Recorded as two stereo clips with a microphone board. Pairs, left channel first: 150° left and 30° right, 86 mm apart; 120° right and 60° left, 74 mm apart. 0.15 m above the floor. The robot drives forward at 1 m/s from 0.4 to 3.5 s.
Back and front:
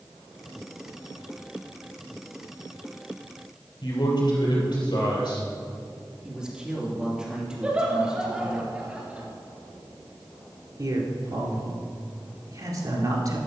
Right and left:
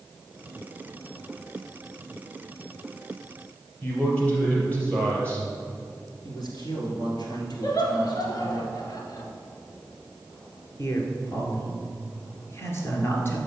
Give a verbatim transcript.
He looked into the hypnotist's eyes. He was killed while trying to attempt to get out. Here, Paul. Canst thou not tell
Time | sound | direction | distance
3.8 | a man speaking | 170° left | 3.5 m
6.2 | a man speaking | 110° right | 2.5 m
7.6 | laughter | 105° right | 2 m
10.8 | a man speaking | 65° right | 2 m